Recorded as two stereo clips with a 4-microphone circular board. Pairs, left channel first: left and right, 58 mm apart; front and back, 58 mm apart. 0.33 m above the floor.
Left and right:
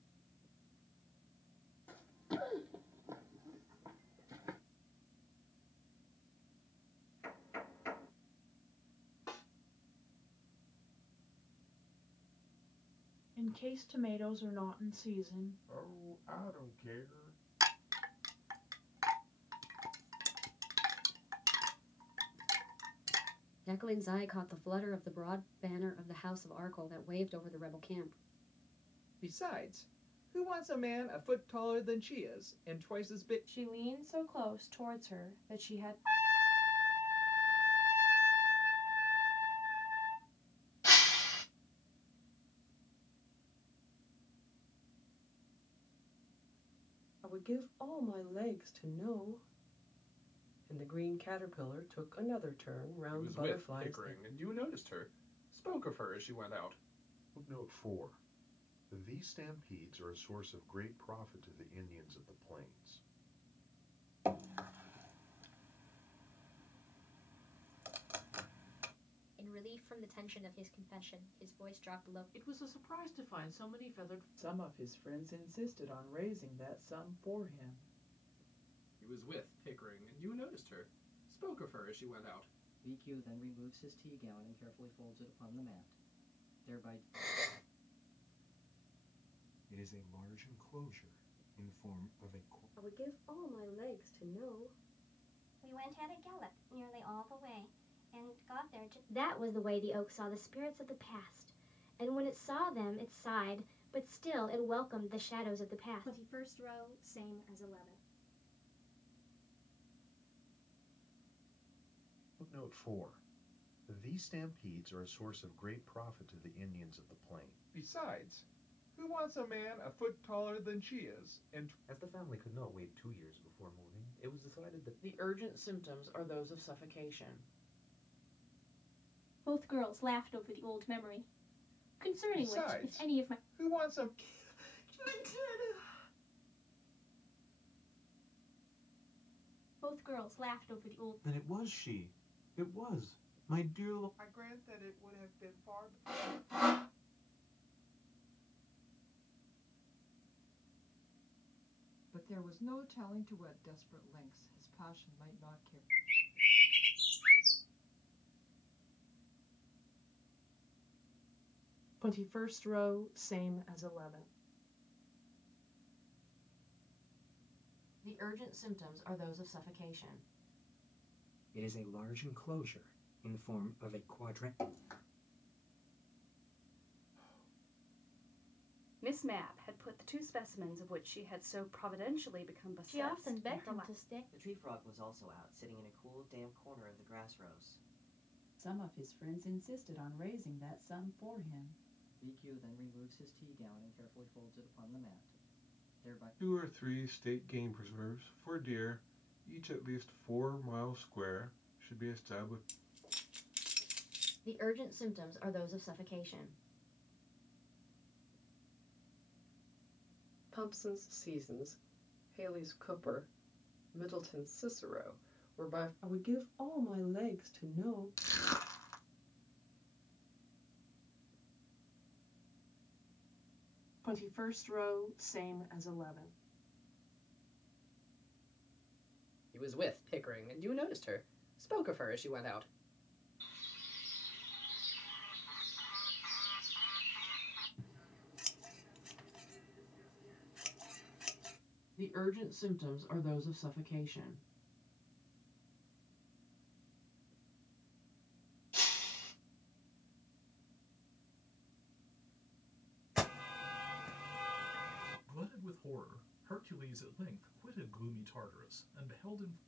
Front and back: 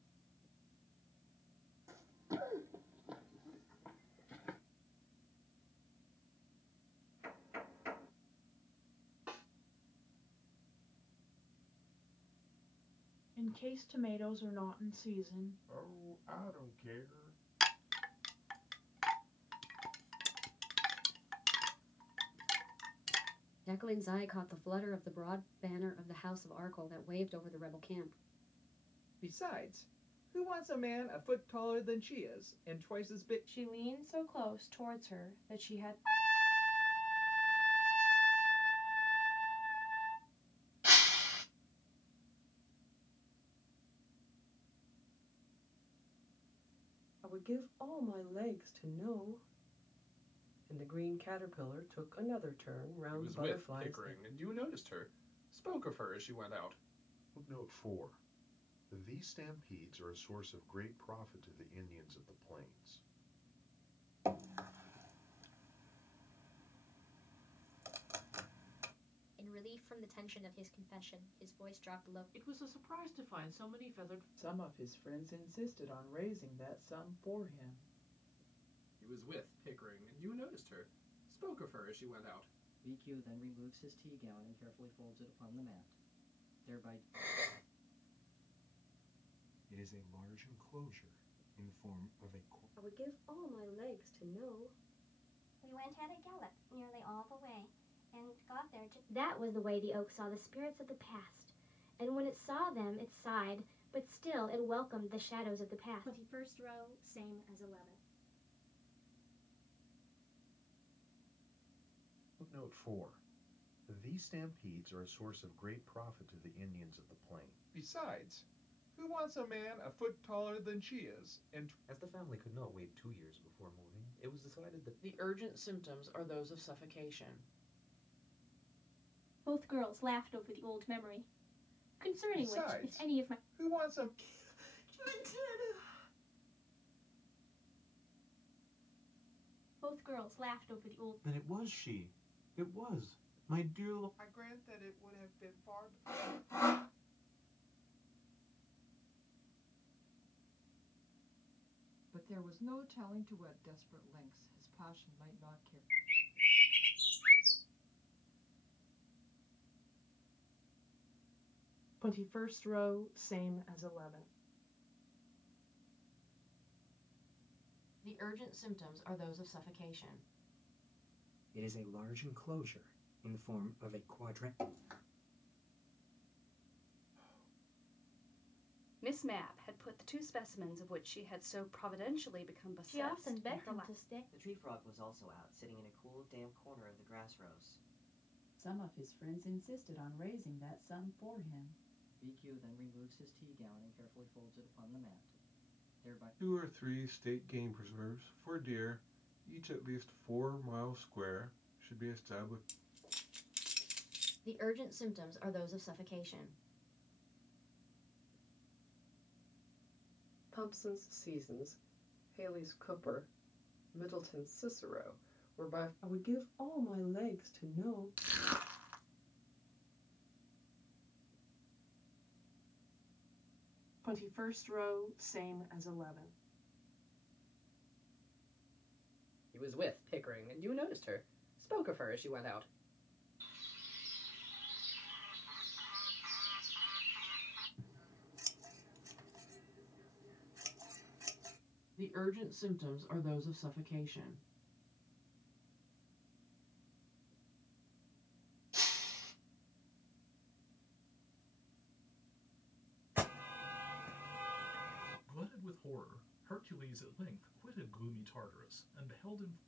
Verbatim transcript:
In case tomatoes are not in season. Oh, I don't care. Declan's eye caught the flutter of the broad banner of the House of Arkle that waved over the rebel camp. Besides, who wants a man a foot taller than she is and twice as big? She leaned so close towards her that she had... I would give all my legs to know. And the green caterpillar took another turn round the butterflies. With Pickering, and you noticed her. Spoke of her as she went out. Footnote four. These stampedes are a source of great profit to the Indians of the plains. In relief from the tension of his confession, his voice dropped low. It was a surprise to find so many feathered... Some of his friends insisted on raising that sum for him. He was with Pickering, and you noticed her. Spoke of her as she went out. B Q then removes his tea gown and carefully folds it upon the mat, thereby... It is a large enclosure in the form of a... I would give all my legs to know. We went at a gallop nearly all the way, and got there just... That was the way the oak saw the spirits of the past, and when it saw them, it sighed, but still it welcomed the shadows of the past. twenty-first row, same as eleventh. Footnote four. These stampedes are a source of great profit to the Indians of the plain. Besides, who wants a man a foot taller than she is? And as the family could not wait two years before moving, it was decided that the urgent symptoms are those of suffocation. Both girls laughed over the old memory, concerning Besides, which, if any of my... Who wants a... Both girls laughed over the old... Then it was she. It was. My dear Lord... I grant that it would have been far... But there was no telling to what desperate lengths his passion might not carry. twenty-first row, same as eleven. The urgent symptoms are those of suffocation. It is a large enclosure in the form of a quadrant. Miss Mapp had put the two specimens of which she had so providentially become possessed. She often begged him to stay. The tree frog was also out, sitting in a cool, damp corner of the grass rows. Some of his friends insisted on raising that sum for him. B Q then removes his tea gown and carefully folds it upon the mat, thereby... Two or three state game preserves for deer, each at least four miles square, should be established. The urgent symptoms are those of suffocation. Thompson's Seasons, Haley's Cooper, Middleton's Cicero were by... I would give all my legs to know. twenty-first row, same as eleven. He was with Pickering, and you noticed her. Spoke of her as she went out. The urgent symptoms are those of suffocation. Glutted with horror, Hercules at length quitted gloomy Tartarus and beheld him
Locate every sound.
1.9 s running footsteps: 150° left, 0.9 m; by 4.6 s 70° right, 1.6 m
7.2 s knocking: 135° left, 3 m
9.3 s a snare drum: 115° left, 3.5 m
13.4 s a woman speaking: 35° right, 1.3 m
15.7 s a man speaking: 85° left, 1.7 m
17.6 s a chime: 85° right, 0.7 m
23.7 s a woman speaking: 40° left, 0.9 m
29.2 s a woman speaking: 10° right, 0.9 m
33.5 s a woman speaking: 65° right, 2.0 m
36.0 s a trumpet: 60° right, 1.9 m
40.8 s breaking glass: 120° left, 3 m
47.2 s a woman speaking: 145° left, 1.9 m
53.1 s a man speaking: 105° left, 1.7 m
57.4 s a man speaking: 70° right, 1.0 m
64.2 s dripping: 145° right, 0.6 m
69.4 s a woman speaking: 100° right, 0.9 m
72.3 s a woman speaking: 120° left, 3.5 m
74.4 s a woman speaking: 65° right, 1.7 m
79.0 s a man speaking: 145° left, 3 m
82.8 s a man speaking: 135° left, 3 m
87.1 s a gasp: 175° right, 1.2 m
89.7 s a man speaking: 110° left, 2.5 m
92.8 s a woman speaking: 85° left, 1.5 m
95.6 s a woman speaking: 15° right, 2 m
99.1 s a woman speaking: 150° left, 1.5 m
106.0 s a woman speaking: 115° left, 3.5 m
112.4 s a man speaking: 150° left, 1.1 m
117.7 s a woman speaking: 100° left, 1.4 m
121.9 s a man speaking: 80° left, 1.5 m
125.0 s a woman speaking: 75° left, 1.4 m
129.5 s a woman speaking: 130° left, 2.5 m
132.3 s a woman speaking: 150° left, 1.6 m
134.2 s a sneeze: 140° left, 3.5 m
139.8 s a woman speaking: 120° left, 3 m
141.2 s a man speaking: 125° left, 2.5 m
144.2 s a woman speaking: 70° right, 1.9 m
146.1 s sawing: 10° right, 1.3 m
152.1 s a woman speaking: 125° left, 3 m
155.9 s a bird: 30° left, 0.9 m
162.0 s a woman speaking: straight ahead, 1.0 m
168.0 s a woman speaking: 70° right, 1.9 m
171.5 s a man speaking: 145° left, 3 m
174.6 s dripping: 130° left, 2 m
177.2 s whispering: 120° left, 3 m
179.0 s a woman speaking: 70° right, 1.0 m
182.9 s a woman speaking: 40° right, 1.1 m
184.3 s a man speaking: 55° right, 1.4 m
188.6 s a woman speaking: 30° right, 1.9 m
192.2 s a man speaking: 125° left, 3 m
196.4 s a man speaking: 145° left, 1.8 m
202.7 s keys jangling: 130° right, 0.7 m
204.4 s a woman speaking: 90° left, 1.5 m
210.5 s a woman speaking: straight ahead, 1.2 m
216.0 s a woman speaking: 20° right, 1.4 m
218.2 s crushing: 120° left, 1.2 m
224.0 s a woman speaking: 130° left, 2 m
229.5 s a man speaking: 175° left, 1.1 m
233.4 s a bird: 140° left, 3.5 m
237.8 s scissors: 170° right, 0.6 m
242.0 s a woman speaking: 130° left, 2.5 m
248.7 s breaking glass: 145° left, 2.5 m
253.2 s an alarm: 175° right, 1.4 m
255.3 s a man speaking: 70° right, 2 m